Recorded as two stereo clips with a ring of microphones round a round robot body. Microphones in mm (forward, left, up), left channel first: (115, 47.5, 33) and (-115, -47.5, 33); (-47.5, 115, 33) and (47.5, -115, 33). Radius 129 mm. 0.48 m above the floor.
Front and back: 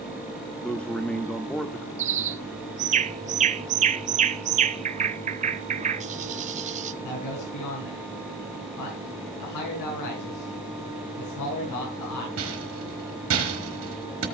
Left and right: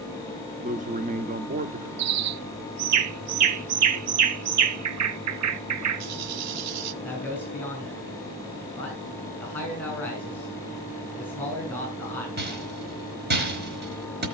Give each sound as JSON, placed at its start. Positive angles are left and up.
{"t": 0.6, "sound": "a man speaking", "azimuth_deg": -60, "distance_m": 0.8}
{"t": 2.0, "sound": "a bird", "azimuth_deg": -95, "distance_m": 0.7}
{"t": 7.0, "sound": "a man speaking", "azimuth_deg": 30, "distance_m": 5.5}
{"t": 12.4, "sound": "a rattle", "azimuth_deg": -120, "distance_m": 4.5}